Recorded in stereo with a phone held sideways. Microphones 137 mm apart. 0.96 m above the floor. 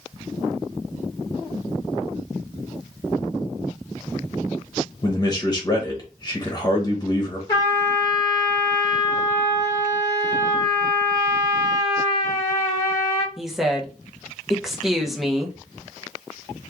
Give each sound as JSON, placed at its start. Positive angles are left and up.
{"t": 5.0, "sound": "a man speaking", "side_deg": 20, "distance_m": 1.0}
{"t": 7.5, "sound": "a trumpet", "side_deg": 25, "distance_m": 1.8}
{"t": 13.4, "sound": "a woman speaking", "side_deg": 0, "distance_m": 0.8}